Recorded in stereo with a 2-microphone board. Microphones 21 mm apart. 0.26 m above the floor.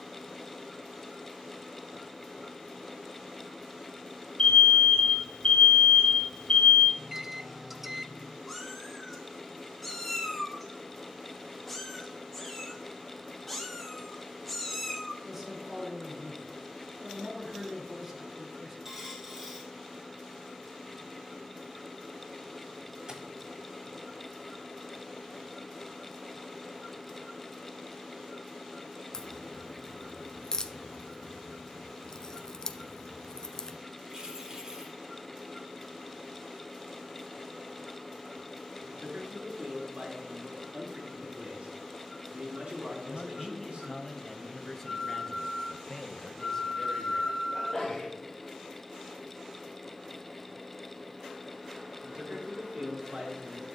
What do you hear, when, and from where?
4.4 s an alarm: 45° left (ahead or behind), 3 m
7.0 s a microwave: 10° right (ahead or behind), 0.8 m
8.5 s a cat meowing: 5° left (ahead or behind), 1.5 m
15.2 s a man speaking: 15° right (ahead or behind), 4 m
18.9 s a dropped coin: 10° right (ahead or behind), 4 m
23.1 s tapping: 40° right (ahead or behind), 1.6 m
29.1 s a crack: 30° left (ahead or behind), 0.7 m
34.1 s keys jangling: 30° right (ahead or behind), 5.5 m
38.9 s a man speaking: 70° right (ahead or behind), 4 m
43.1 s a man speaking: 20° left (ahead or behind), 1.1 m
47.5 s a sneeze: 10° left (ahead or behind), 5 m
52.0 s a man speaking: 35° right (ahead or behind), 4.5 m